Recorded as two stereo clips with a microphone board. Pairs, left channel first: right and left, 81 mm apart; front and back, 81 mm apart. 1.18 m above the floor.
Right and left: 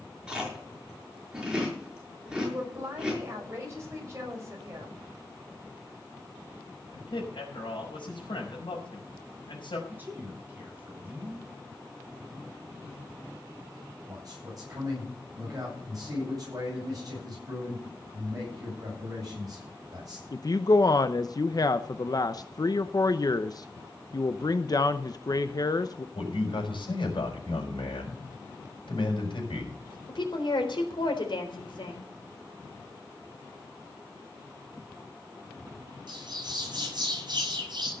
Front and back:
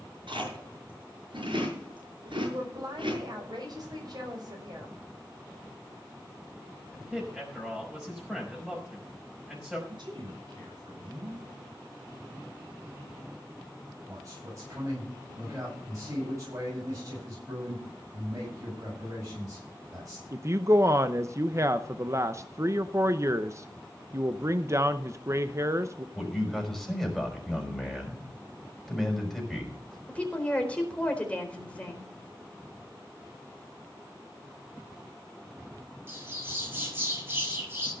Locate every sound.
0.3 s chewing: 165° left, 6 m
2.4 s a woman speaking: 145° left, 6 m
6.9 s a man speaking: 90° right, 5 m
9.9 s a man speaking: 155° left, 9 m
14.1 s a man speaking: 130° left, 8.5 m
20.3 s a woman speaking: 130° right, 0.7 m
26.1 s a man speaking: 85° right, 5.5 m
30.1 s a woman speaking: 75° right, 4 m
36.1 s a bird: 120° left, 7.5 m